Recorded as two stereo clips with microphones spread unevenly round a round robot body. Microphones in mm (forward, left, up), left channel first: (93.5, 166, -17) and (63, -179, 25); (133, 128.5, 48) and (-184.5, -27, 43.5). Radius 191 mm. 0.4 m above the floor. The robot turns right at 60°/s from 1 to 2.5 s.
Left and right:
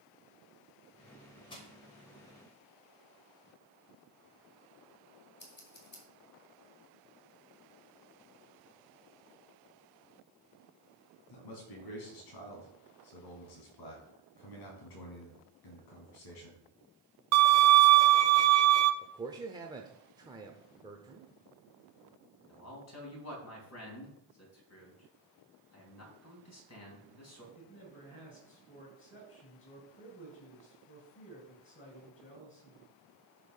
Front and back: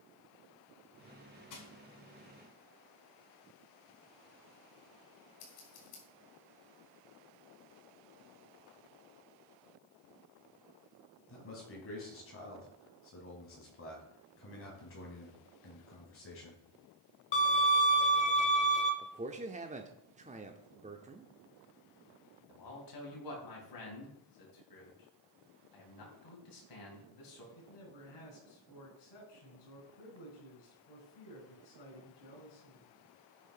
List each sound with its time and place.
1.5 s crushing: 15° left, 1.9 m; by 1.7 s 30° left, 1.9 m
5.4 s scissors: 25° left, 3.5 m
11.3 s a man speaking: 80° left, 2.5 m
17.3 s a violin: 45° right, 0.8 m
19.0 s a man speaking: 175° right, 0.8 m
22.5 s a man speaking: 45° left, 3.5 m
27.6 s a man speaking: 30° left, 5.5 m